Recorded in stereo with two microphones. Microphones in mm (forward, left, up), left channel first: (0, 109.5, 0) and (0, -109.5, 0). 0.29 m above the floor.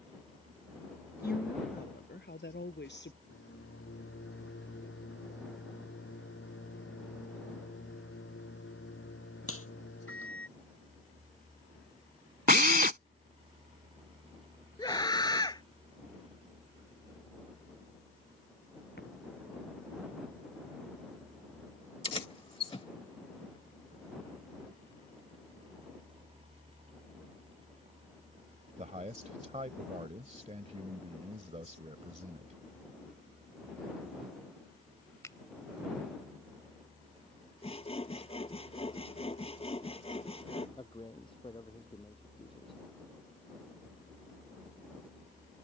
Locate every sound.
1.2 s a woman speaking: 40° left (ahead or behind); by 3.2 s 50° left (ahead or behind)
3.3 s a microwave: 60° left (ahead or behind)
9.5 s a clap: 70° left (ahead or behind)
12.5 s a drill: 40° right (ahead or behind)
14.8 s a scream: 15° left (ahead or behind)
19.0 s a thud: 45° left (ahead or behind)
22.1 s keys jangling: 25° left (ahead or behind)
28.8 s a man speaking: 30° right (ahead or behind)
35.2 s a finger snap: 15° left (ahead or behind)
37.6 s sawing: 25° left (ahead or behind)
40.8 s a man speaking: 20° left (ahead or behind)